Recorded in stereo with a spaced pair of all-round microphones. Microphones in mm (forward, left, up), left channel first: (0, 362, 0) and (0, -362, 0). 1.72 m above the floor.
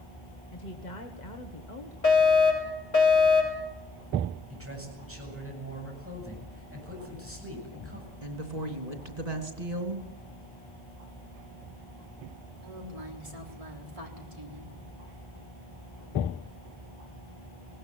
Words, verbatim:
and he dived out of the old. He dressed the children in warmer clothing and put them to sleep in comfort. And before you went to the Bastille? A little blind self-love, thought D'Artagnan.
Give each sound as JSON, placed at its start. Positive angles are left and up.
{"t": 0.5, "sound": "a woman speaking", "side_deg": 75, "distance_m": 1.7}
{"t": 2.0, "sound": "a fire alarm", "side_deg": 75, "distance_m": 5.5}
{"t": 4.5, "sound": "a man speaking", "side_deg": -20, "distance_m": 8.5}
{"t": 8.2, "sound": "a woman speaking", "side_deg": -65, "distance_m": 3.0}
{"t": 12.6, "sound": "a woman speaking", "side_deg": -55, "distance_m": 4.0}